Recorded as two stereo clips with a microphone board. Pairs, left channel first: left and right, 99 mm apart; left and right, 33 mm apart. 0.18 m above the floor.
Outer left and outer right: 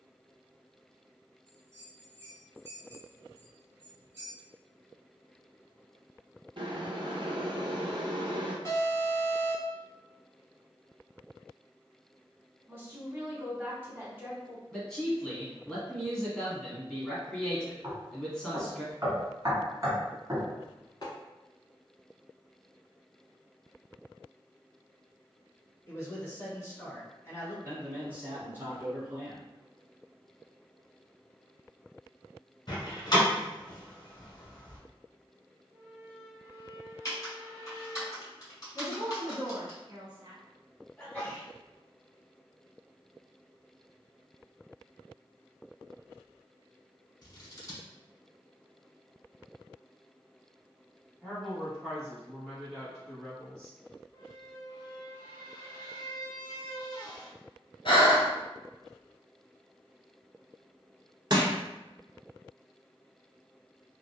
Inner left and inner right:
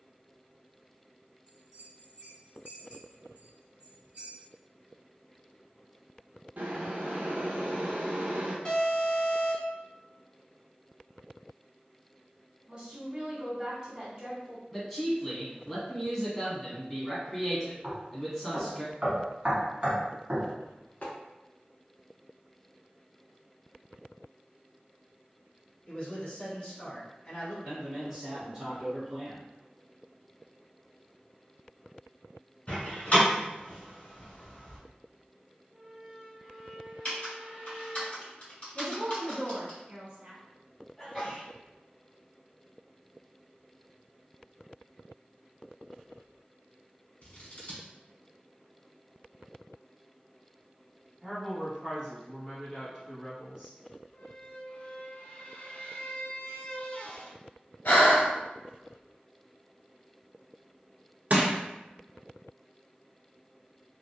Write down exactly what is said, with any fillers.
Must you really go back to that dreadful... But chiefly, let the music of them be recreated, and with some strict... It was with a sudden start, and I looked... None of the men sat and talked over plan. There's a bolt in the door, Carol snapped. Terrible reprisals were meted out to the rebels.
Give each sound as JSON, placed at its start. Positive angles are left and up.
{"t": 1.5, "sound": "a bell", "side_deg": -30, "distance_m": 1.9}
{"t": 6.6, "sound": "boiling", "side_deg": -60, "distance_m": 0.9}
{"t": 8.7, "sound": "an alarm", "side_deg": 25, "distance_m": 0.9}
{"t": 12.7, "sound": "a woman speaking", "side_deg": -25, "distance_m": 1.3}
{"t": 14.7, "sound": "a man speaking", "side_deg": 10, "distance_m": 1.4}
{"t": 17.8, "sound": "knocking", "side_deg": -35, "distance_m": 1.2}
{"t": 21.0, "sound": "tapping", "side_deg": 45, "distance_m": 0.8}
{"t": 25.9, "sound": "a man speaking", "side_deg": 30, "distance_m": 1.6}
{"t": 27.6, "sound": "a man speaking", "side_deg": -20, "distance_m": 1.1}
{"t": 32.7, "sound": "a door slam", "side_deg": 45, "distance_m": 1.6}
{"t": 35.7, "sound": "a squeak", "side_deg": -30, "distance_m": 1.0}
{"t": 37.0, "sound": "typing on a keyboard", "side_deg": 35, "distance_m": 1.6}
{"t": 38.8, "sound": "a woman speaking", "side_deg": -40, "distance_m": 1.2}
{"t": 41.0, "sound": "a sneeze", "side_deg": 15, "distance_m": 1.1}
{"t": 47.2, "sound": "scissors", "side_deg": 40, "distance_m": 0.9}
{"t": 51.2, "sound": "a woman speaking", "side_deg": 5, "distance_m": 1.2}
{"t": 54.1, "sound": "a squeak", "side_deg": 45, "distance_m": 0.6}
{"t": 57.9, "sound": "breathing", "side_deg": 55, "distance_m": 1.4}
{"t": 61.3, "sound": "crushing", "side_deg": -50, "distance_m": 0.9}